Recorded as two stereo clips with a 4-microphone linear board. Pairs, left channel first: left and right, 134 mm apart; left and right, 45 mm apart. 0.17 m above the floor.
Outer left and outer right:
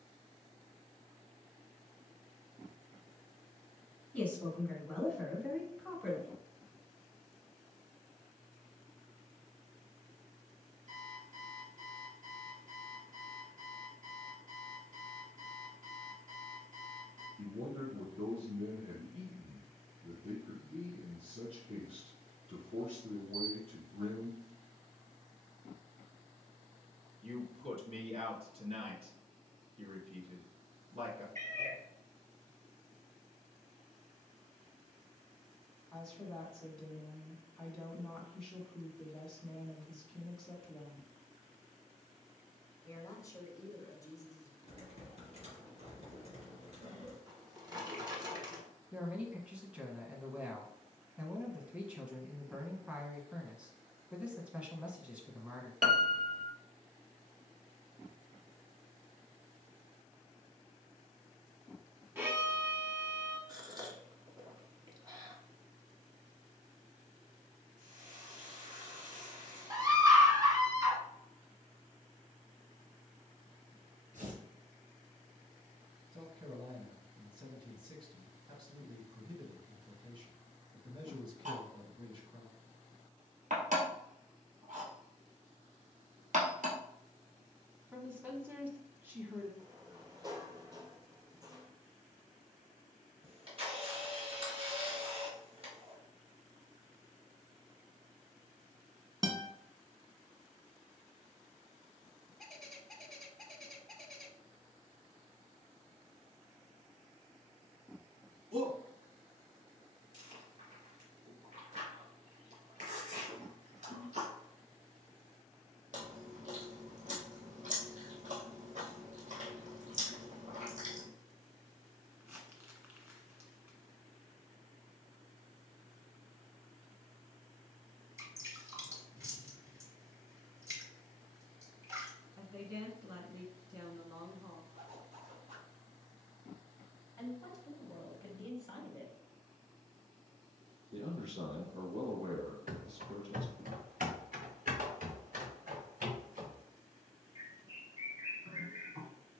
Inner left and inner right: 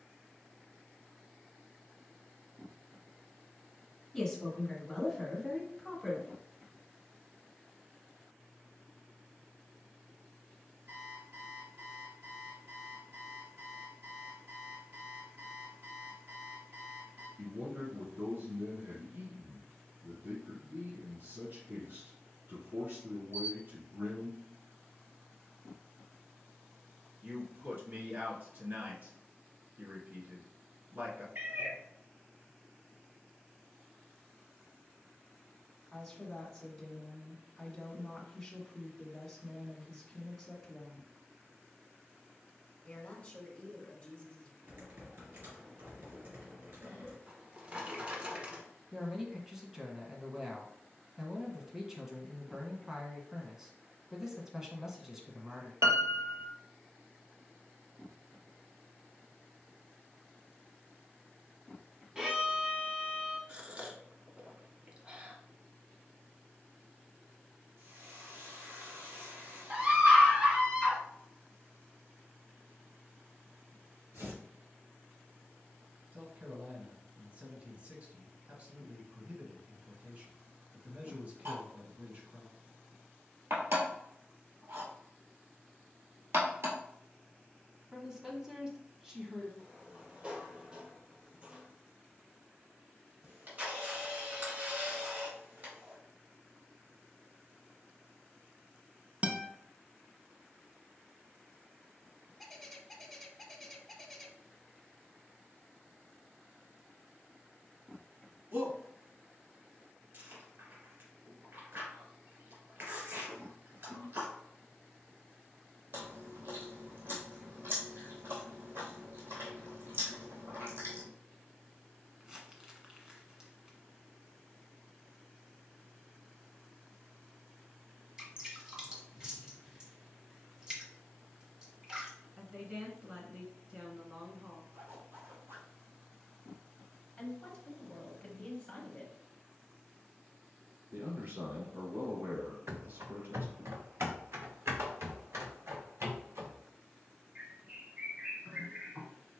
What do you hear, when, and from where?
4.1 s a woman speaking: 10° left (ahead or behind), 1.7 m; by 6.3 s 5° right (ahead or behind), 1.7 m
10.9 s an alarm clock: 65° right (ahead or behind), 2 m
17.4 s a man speaking: 45° right (ahead or behind), 2.5 m
23.3 s a camera shutter: 85° right, 1.7 m
27.2 s a man speaking: 45° right (ahead or behind), 1.8 m
31.4 s a cat meowing: 65° right (ahead or behind), 1.6 m
35.9 s a woman speaking: 5° left (ahead or behind), 1.8 m
42.8 s a woman speaking: 25° left (ahead or behind), 1.3 m
44.6 s typing on a keyboard: 55° right (ahead or behind), 2.5 m
47.3 s a drawer: 30° right (ahead or behind), 1.1 m
48.9 s a man speaking: 10° right (ahead or behind), 1.3 m
55.8 s a piano: 85° right, 0.6 m
62.1 s a violin: 15° right (ahead or behind), 1.2 m
63.5 s a gasp: 30° right (ahead or behind), 1.0 m
67.8 s frying: 75° right (ahead or behind), 2.5 m
69.7 s a scream: 25° right (ahead or behind), 1.1 m
74.1 s tearing paper: 75° right (ahead or behind), 2.5 m
76.1 s a man speaking: 35° right (ahead or behind), 1.7 m
81.5 s cutlery clinking: 75° right (ahead or behind), 1.9 m
87.9 s a woman speaking: 15° right (ahead or behind), 1.1 m
89.6 s a sliding door: 30° right (ahead or behind), 0.8 m
93.2 s a camera shutter: 45° right (ahead or behind), 2 m
99.2 s a guitar: 30° right (ahead or behind), 0.6 m
102.4 s a bird: 5° left (ahead or behind), 0.8 m
108.5 s a shout: 50° right (ahead or behind), 1.5 m
110.1 s chewing: 55° right (ahead or behind), 2.5 m
113.3 s a toilet flushing: 75° right (ahead or behind), 2.5 m
115.9 s chewing: 65° right (ahead or behind), 2 m
122.2 s crumpling: 15° right (ahead or behind), 1.4 m
128.2 s dripping: 20° right (ahead or behind), 1.6 m
132.4 s a woman speaking: 30° right (ahead or behind), 2 m
134.7 s a zipper: 60° right (ahead or behind), 2.5 m
137.2 s a woman speaking: 25° left (ahead or behind), 1.5 m
140.9 s a man speaking: 55° right (ahead or behind), 2 m
142.7 s running footsteps: 75° right (ahead or behind), 0.6 m; by 146.6 s 85° right, 2.5 m
147.3 s a bird: 35° right (ahead or behind), 1.5 m